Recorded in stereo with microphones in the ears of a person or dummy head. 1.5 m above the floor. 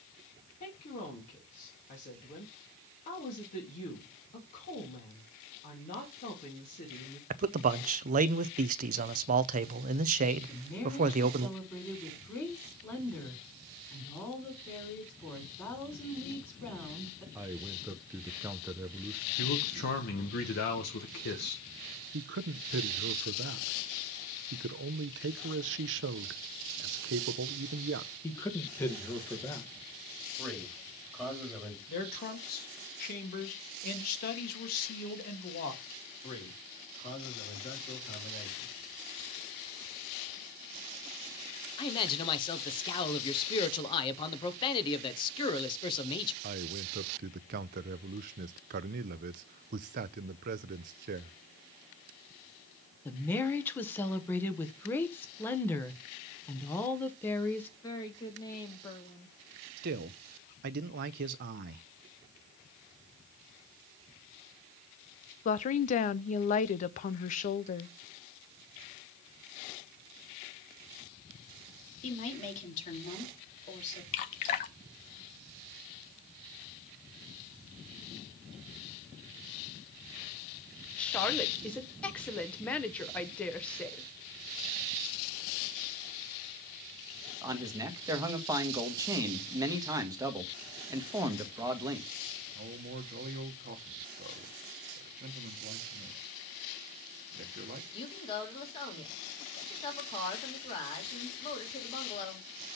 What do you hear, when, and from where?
0.6 s a woman speaking: 45° left (ahead or behind), 3 m
7.3 s a man speaking: 40° right (ahead or behind), 0.6 m
10.5 s a woman speaking: 15° left (ahead or behind), 5 m
17.4 s a man speaking: 5° right (ahead or behind), 0.5 m
19.4 s a man speaking: 65° left (ahead or behind), 1.2 m
22.1 s a man speaking: 65° right (ahead or behind), 0.7 m
28.2 s a man speaking: 15° left (ahead or behind), 1.6 m
30.4 s a man speaking: centre (ahead or behind), 3 m
31.9 s a man speaking: 55° left (ahead or behind), 2.5 m
36.2 s a man speaking: 35° left (ahead or behind), 3.5 m
41.8 s a man speaking: 30° left (ahead or behind), 1.0 m
46.4 s a man speaking: 45° right (ahead or behind), 0.5 m
53.0 s a woman speaking: 10° left (ahead or behind), 1.3 m
57.8 s a woman speaking: 30° left (ahead or behind), 1.6 m
59.8 s a man speaking: 50° right (ahead or behind), 0.6 m
65.5 s a woman speaking: 50° left (ahead or behind), 0.6 m
72.0 s a woman speaking: 40° left (ahead or behind), 2.5 m
74.1 s dripping: 35° left (ahead or behind), 0.7 m
81.0 s a woman speaking: 5° left (ahead or behind), 1.0 m
87.4 s a man speaking: 10° right (ahead or behind), 1.3 m
92.5 s a man speaking: 40° right (ahead or behind), 1.4 m
97.9 s a woman speaking: 30° left (ahead or behind), 3 m